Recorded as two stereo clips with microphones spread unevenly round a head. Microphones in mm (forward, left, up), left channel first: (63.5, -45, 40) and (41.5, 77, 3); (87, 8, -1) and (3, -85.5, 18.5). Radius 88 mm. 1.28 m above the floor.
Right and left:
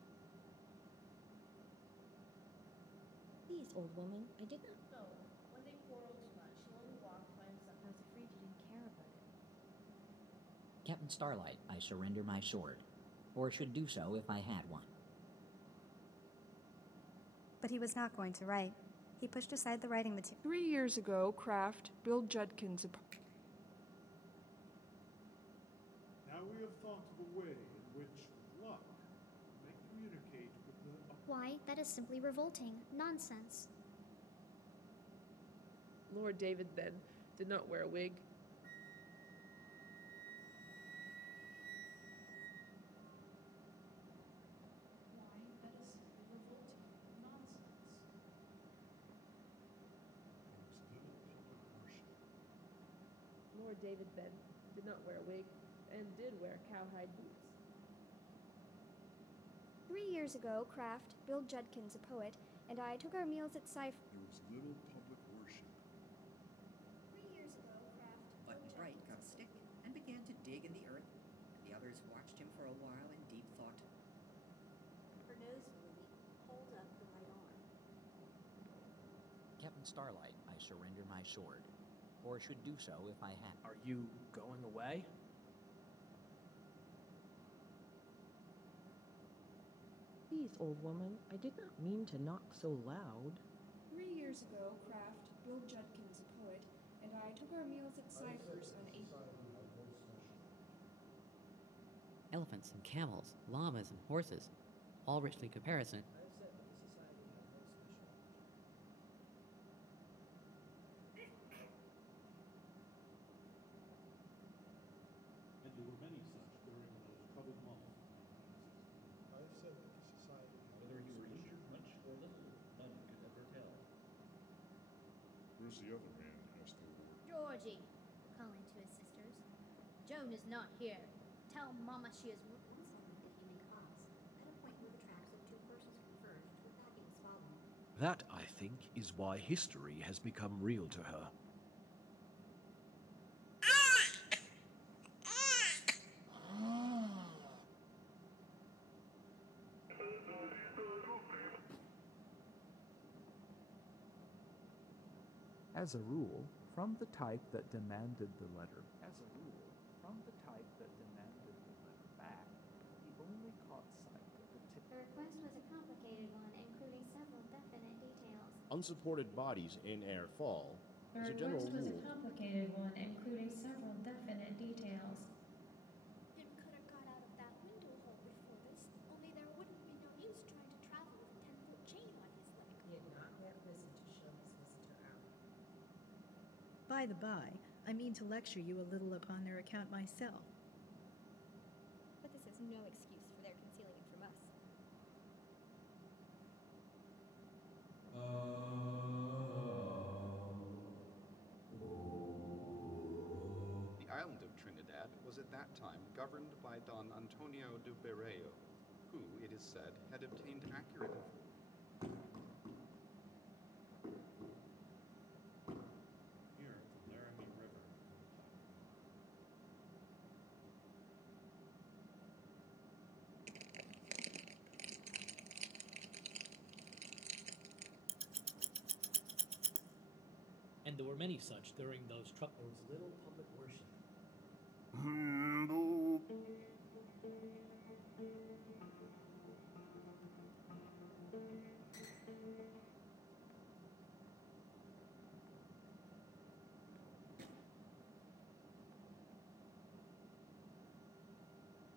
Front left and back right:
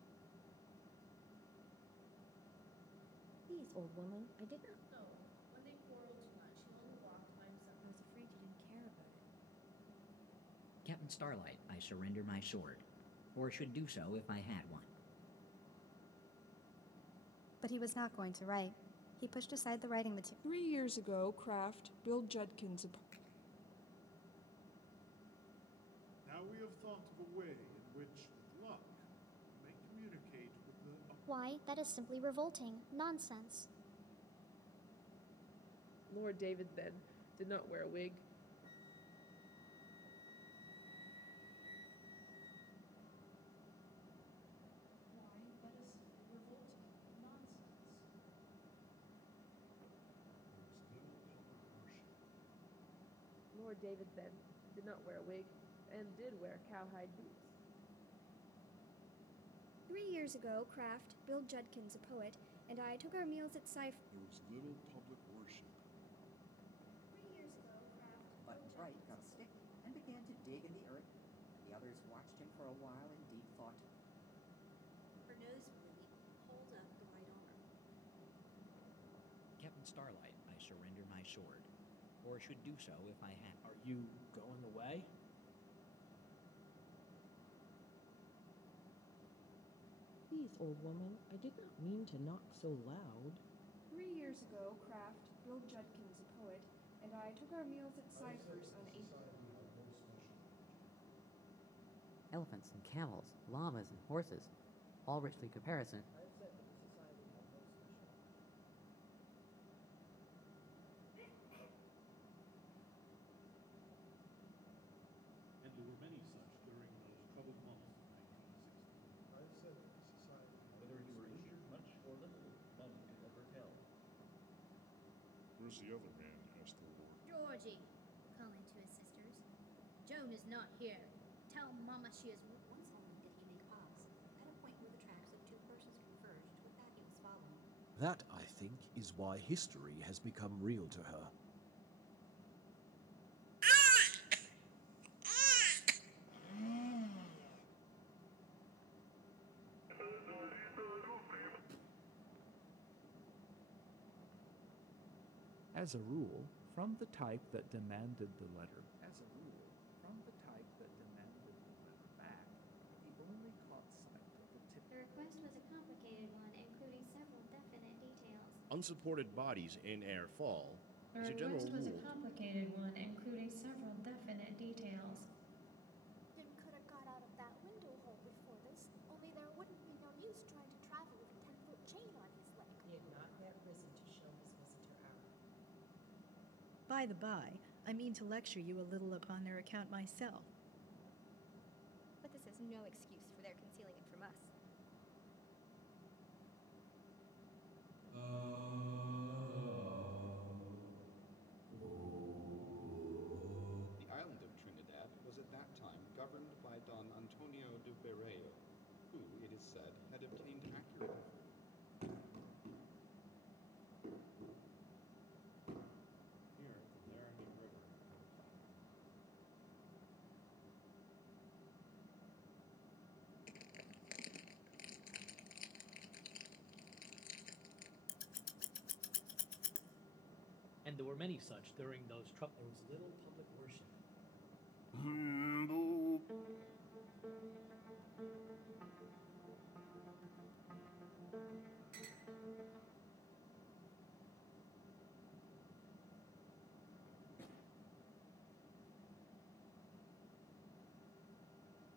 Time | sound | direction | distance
3.5 | a woman speaking | 145° left | 1.4 m
4.9 | a woman speaking | 165° right | 7.5 m
7.8 | a woman speaking | straight behind | 2 m
10.8 | a man speaking | 45° left | 1.0 m
17.6 | a woman speaking | 15° right | 1.0 m
20.4 | a woman speaking | 35° left | 0.7 m
23.1 | a finger snap | 125° left | 4 m
26.2 | a man speaking | 135° right | 3.5 m
31.3 | a woman speaking | 75° right | 1.1 m
36.1 | a woman speaking | 95° left | 1.0 m
38.6 | a flute | 105° left | 1.9 m
45.1 | a woman speaking | 110° left | 8 m
50.5 | a man speaking | 95° left | 7.5 m
53.5 | a woman speaking | 135° left | 1.1 m
59.9 | a woman speaking | 175° right | 0.8 m
64.1 | a man speaking | 90° right | 1.9 m
67.1 | a woman speaking | 95° left | 7 m
68.4 | a man speaking | 120° left | 2.5 m
75.3 | a woman speaking | 155° right | 3.5 m
79.6 | a man speaking | 55° left | 0.9 m
83.6 | a man speaking | 15° left | 2.5 m
90.3 | a woman speaking | 25° left | 0.8 m
93.9 | a woman speaking | 145° left | 3.5 m
98.2 | a man speaking | straight behind | 7 m
102.3 | a man speaking | 115° left | 0.8 m
106.1 | a man speaking | 130° left | 4.5 m
111.2 | a sneeze | 115° left | 6 m
115.6 | a man speaking | 150° right | 3.5 m
119.3 | a man speaking | 80° left | 5 m
120.8 | a man speaking | 135° left | 5 m
125.6 | a man speaking | 115° right | 1.6 m
127.3 | a woman speaking | 175° right | 1.9 m
132.7 | a woman speaking | 125° right | 5.5 m
138.0 | a man speaking | 160° left | 0.6 m
143.6 | a baby crying | 165° right | 0.9 m
146.3 | a blender | 50° left | 2.5 m
149.9 | singing | 160° left | 1.6 m
151.7 | a drawer | 160° right | 6 m
155.7 | a man speaking | 155° right | 0.6 m
159.0 | a man speaking | 170° right | 1.9 m
164.9 | a woman speaking | 175° left | 5 m
168.7 | a man speaking | 145° right | 0.8 m
171.1 | a woman speaking | 130° right | 8.5 m
176.4 | a woman speaking | 70° right | 3.5 m
182.8 | a woman speaking | 115° right | 5 m
186.9 | a woman speaking | 115° right | 0.8 m
192.2 | a woman speaking | 40° right | 2.0 m
198.1 | singing | 140° right | 6.5 m
204.0 | a man speaking | 15° left | 4.5 m
210.3 | knocking | 170° left | 9 m
216.6 | a man speaking | 105° left | 4 m
223.5 | crushing | 80° left | 1.4 m
228.1 | scissors | 60° left | 2 m
230.8 | a man speaking | 140° left | 1.4 m
232.6 | a man speaking | 175° left | 4 m
234.9 | singing | 35° left | 0.8 m
236.3 | a piano | 50° right | 1.9 m
241.9 | a clink | 145° right | 6.5 m
247.2 | a drawer | 130° left | 8 m